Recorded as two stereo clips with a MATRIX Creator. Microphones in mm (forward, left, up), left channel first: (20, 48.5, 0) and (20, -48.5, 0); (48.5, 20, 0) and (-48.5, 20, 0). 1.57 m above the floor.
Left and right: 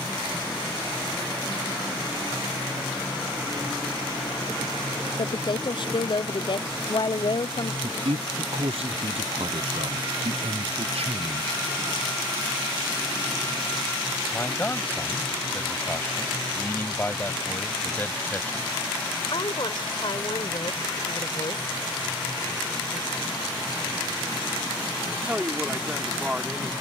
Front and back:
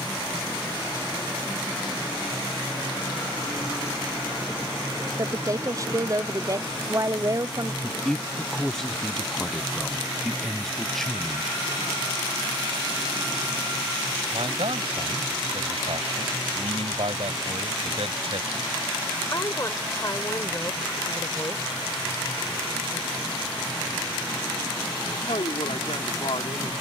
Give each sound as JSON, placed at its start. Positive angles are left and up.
{"t": 5.2, "sound": "a woman speaking", "azimuth_deg": 120}
{"t": 7.8, "sound": "a man speaking", "azimuth_deg": -85}
{"t": 14.3, "sound": "a man speaking", "azimuth_deg": 160}
{"t": 19.3, "sound": "a woman speaking", "azimuth_deg": 55}
{"t": 25.1, "sound": "a man speaking", "azimuth_deg": -15}